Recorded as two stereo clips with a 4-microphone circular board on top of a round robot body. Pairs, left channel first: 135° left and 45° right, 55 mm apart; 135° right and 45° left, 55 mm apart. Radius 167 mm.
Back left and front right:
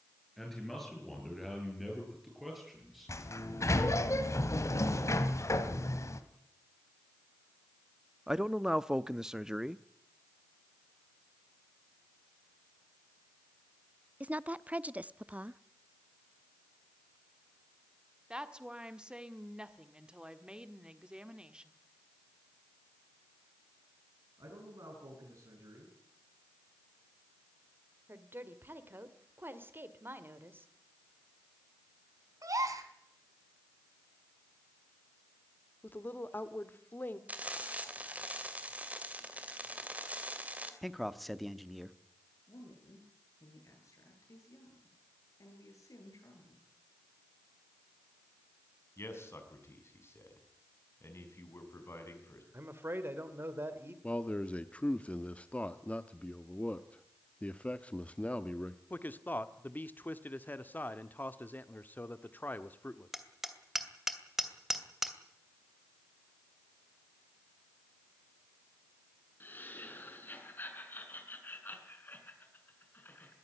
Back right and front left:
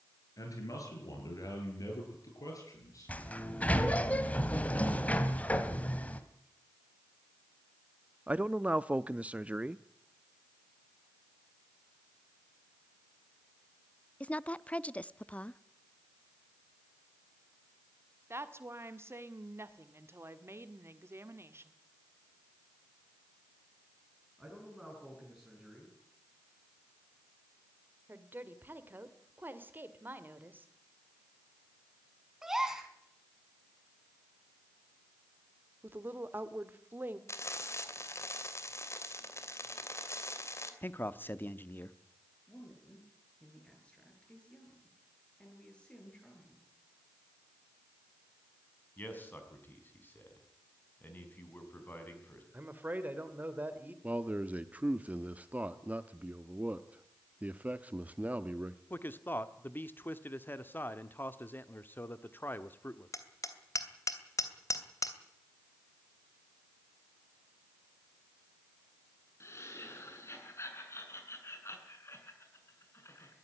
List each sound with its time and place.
0.4 s a man speaking: 140° right, 9 m; by 3.1 s 130° right, 11 m
3.1 s a sliding door: 160° left, 1.6 m
8.3 s a man speaking: 20° left, 0.8 m
14.2 s a woman speaking: 90° right, 0.8 m
18.3 s a woman speaking: 25° left, 1.7 m
24.4 s a man speaking: 40° right, 7.5 m
28.1 s a woman speaking: 5° right, 2.5 m
32.4 s a gasp: 35° right, 2.5 m
35.8 s a woman speaking: 90° left, 1.9 m
37.3 s frying: 105° right, 3 m
40.8 s a man speaking: 135° right, 1.3 m
42.5 s a woman speaking: 155° left, 9.5 m
49.0 s a man speaking: 170° left, 5.5 m
52.5 s a man speaking: 10° right, 3 m
54.0 s a man speaking: 85° left, 1.3 m
58.9 s a man speaking: straight behind, 1.2 m
63.1 s hammering: 130° right, 2.5 m
69.4 s laughter: 170° right, 6.5 m